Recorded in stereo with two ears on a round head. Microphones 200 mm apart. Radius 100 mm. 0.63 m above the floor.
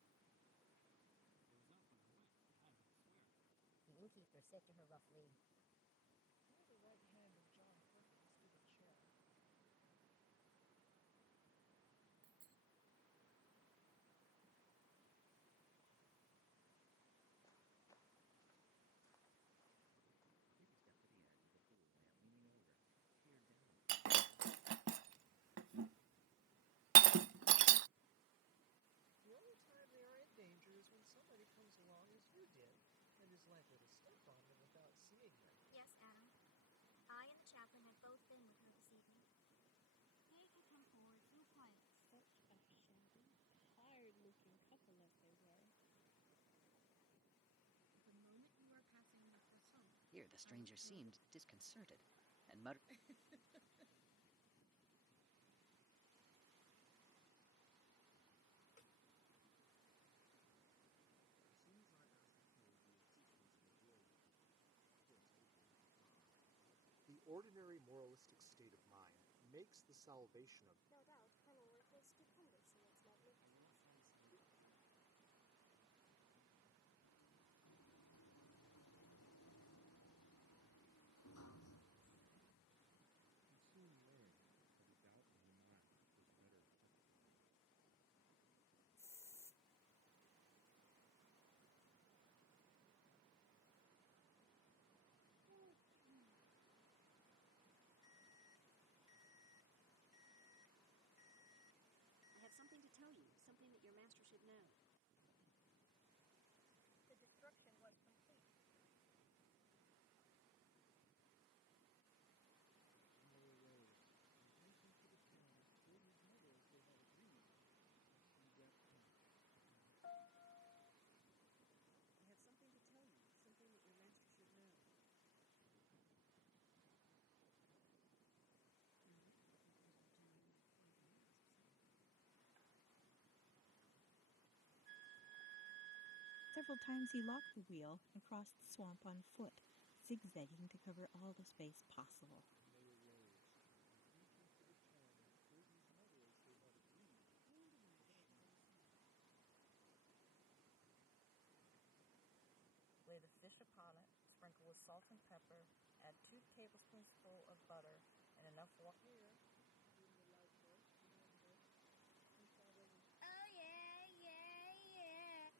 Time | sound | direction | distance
1.5 | a man speaking | 30° right (ahead or behind) | ?
3.9 | a woman speaking | 10° left (ahead or behind) | ?
6.5 | a woman speaking | 30° left (ahead or behind) | ?
12.2 | a bicycle bell | 40° right (ahead or behind) | ?
17.4 | footsteps | 15° left (ahead or behind) | ?
20.6 | a man speaking | 50° right (ahead or behind) | ?
23.9 | breaking glass | 60° right (ahead or behind) | ?
29.2 | a man speaking | 45° right (ahead or behind) | ?
35.7 | a woman speaking | 70° left (ahead or behind) | ?
40.3 | a woman speaking | 65° left (ahead or behind) | ?
41.9 | a woman speaking | 30° left (ahead or behind) | ?
48.0 | a woman speaking | 80° right | ?
50.1 | a man speaking | 5° right (ahead or behind) | ?
52.9 | a giggle | centre (ahead or behind) | ?
58.8 | a snare drum | 35° left (ahead or behind) | ?
61.5 | a man speaking | 15° left (ahead or behind) | ?
67.1 | a man speaking | 15° right (ahead or behind) | ?
70.9 | a woman speaking | 15° left (ahead or behind) | ?
73.4 | a man speaking | 80° right | ?
77.0 | a sliding door | 75° left (ahead or behind) | ?
83.5 | a man speaking | 55° right (ahead or behind) | ?
89.0 | a hiss | 15° left (ahead or behind) | ?
95.5 | a child speaking | 45° right (ahead or behind) | ?
98.0 | an alarm | 30° left (ahead or behind) | ?
102.3 | a woman speaking | 55° right (ahead or behind) | ?
107.1 | a woman speaking | 10° left (ahead or behind) | ?
113.2 | a man speaking | 40° left (ahead or behind) | ?
120.0 | a piano | 45° left (ahead or behind) | ?
122.2 | a woman speaking | 10° right (ahead or behind) | ?
129.1 | a woman speaking | 70° left (ahead or behind) | ?
134.9 | a flute | 40° right (ahead or behind) | ?
136.5 | a woman speaking | 30° left (ahead or behind) | ?
142.6 | a man speaking | 30° right (ahead or behind) | ?
147.5 | a woman speaking | 35° right (ahead or behind) | ?
153.1 | a woman speaking | 10° left (ahead or behind) | ?
159.0 | a woman speaking | 5° right (ahead or behind) | ?
163.2 | singing | 40° left (ahead or behind) | ?